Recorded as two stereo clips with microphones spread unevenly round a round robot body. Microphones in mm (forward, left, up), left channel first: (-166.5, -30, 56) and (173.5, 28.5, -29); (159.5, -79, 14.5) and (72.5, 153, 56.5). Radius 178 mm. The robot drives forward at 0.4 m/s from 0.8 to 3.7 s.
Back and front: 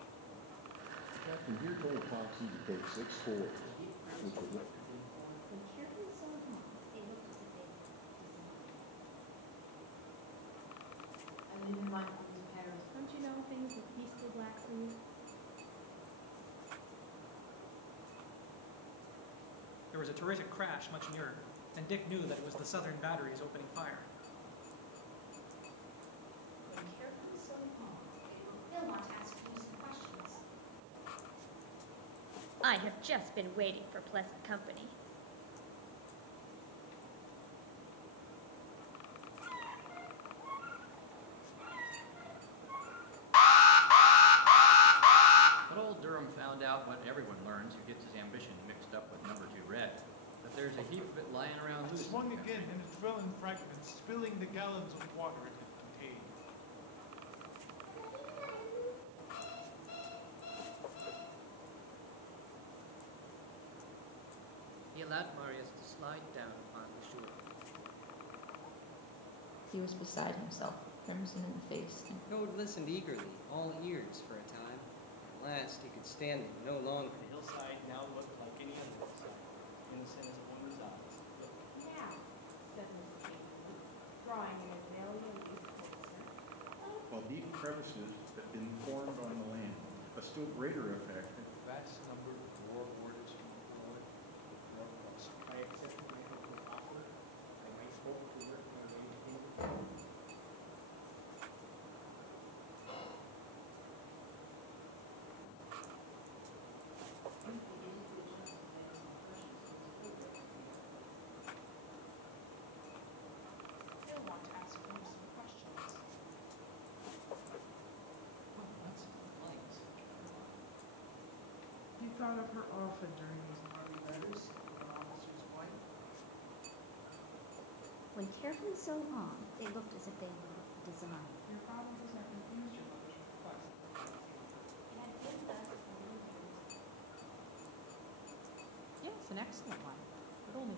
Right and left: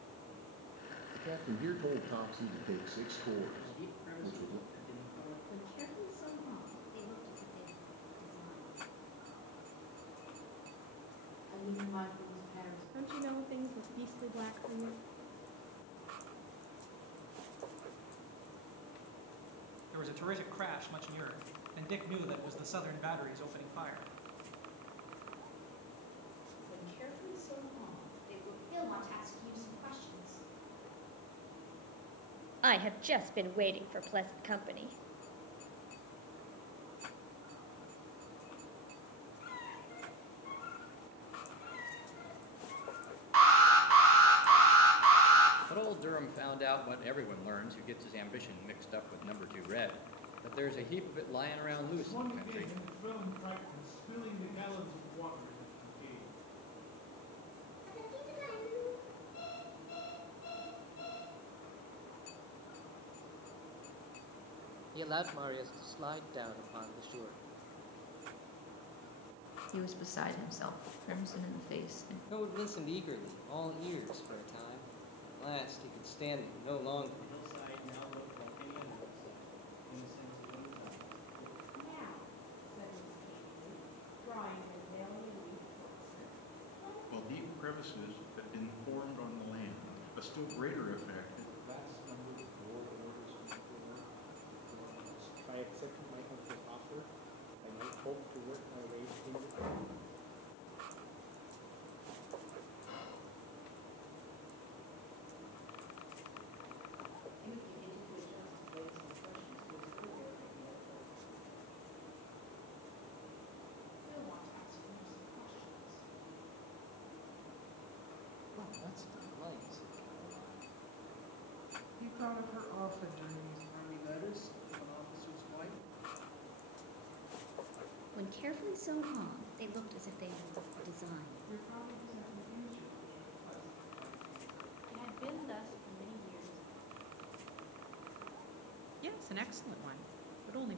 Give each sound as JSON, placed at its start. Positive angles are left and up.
{"t": 1.1, "sound": "a man speaking", "azimuth_deg": 45, "distance_m": 1.0}
{"t": 3.6, "sound": "a man speaking", "azimuth_deg": -25, "distance_m": 2.5}
{"t": 5.5, "sound": "a woman speaking", "azimuth_deg": -50, "distance_m": 1.3}
{"t": 11.5, "sound": "a woman speaking", "azimuth_deg": -135, "distance_m": 3.5}
{"t": 12.9, "sound": "a woman speaking", "azimuth_deg": 60, "distance_m": 0.7}
{"t": 19.9, "sound": "a man speaking", "azimuth_deg": 130, "distance_m": 1.0}
{"t": 26.7, "sound": "a woman speaking", "azimuth_deg": -5, "distance_m": 3.5}
{"t": 28.7, "sound": "a woman speaking", "azimuth_deg": 75, "distance_m": 4.0}
{"t": 32.6, "sound": "a woman speaking", "azimuth_deg": 45, "distance_m": 0.6}
{"t": 39.4, "sound": "a squeak", "azimuth_deg": -105, "distance_m": 0.5}
{"t": 43.3, "sound": "an alarm", "azimuth_deg": 160, "distance_m": 1.3}
{"t": 45.7, "sound": "a man speaking", "azimuth_deg": -25, "distance_m": 1.1}
{"t": 51.8, "sound": "a man speaking", "azimuth_deg": -140, "distance_m": 1.1}
{"t": 57.9, "sound": "singing", "azimuth_deg": 20, "distance_m": 4.0}
{"t": 59.3, "sound": "an alarm clock", "azimuth_deg": -130, "distance_m": 2.0}
{"t": 65.0, "sound": "a man speaking", "azimuth_deg": 30, "distance_m": 0.7}
{"t": 69.7, "sound": "a woman speaking", "azimuth_deg": -85, "distance_m": 0.9}
{"t": 72.3, "sound": "a man speaking", "azimuth_deg": -100, "distance_m": 0.8}
{"t": 77.2, "sound": "a man speaking", "azimuth_deg": -130, "distance_m": 1.4}
{"t": 81.8, "sound": "a woman speaking", "azimuth_deg": -135, "distance_m": 1.5}
{"t": 87.1, "sound": "a man speaking", "azimuth_deg": -65, "distance_m": 1.6}
{"t": 91.6, "sound": "a man speaking", "azimuth_deg": -175, "distance_m": 1.2}
{"t": 95.4, "sound": "a man speaking", "azimuth_deg": 40, "distance_m": 1.1}
{"t": 99.6, "sound": "knocking", "azimuth_deg": -175, "distance_m": 3.0}
{"t": 102.9, "sound": "whispering", "azimuth_deg": -90, "distance_m": 1.3}
{"t": 107.4, "sound": "a man speaking", "azimuth_deg": 45, "distance_m": 2.5}
{"t": 114.1, "sound": "a woman speaking", "azimuth_deg": -140, "distance_m": 1.5}
{"t": 118.5, "sound": "a man speaking", "azimuth_deg": 30, "distance_m": 1.7}
{"t": 122.0, "sound": "a woman speaking", "azimuth_deg": 130, "distance_m": 0.9}
{"t": 123.7, "sound": "a woman speaking", "azimuth_deg": -15, "distance_m": 2.0}
{"t": 128.2, "sound": "a woman speaking", "azimuth_deg": 85, "distance_m": 0.8}
{"t": 131.5, "sound": "a woman speaking", "azimuth_deg": 155, "distance_m": 1.3}
{"t": 134.9, "sound": "a woman speaking", "azimuth_deg": 15, "distance_m": 1.9}
{"t": 139.0, "sound": "a woman speaking", "azimuth_deg": 70, "distance_m": 0.5}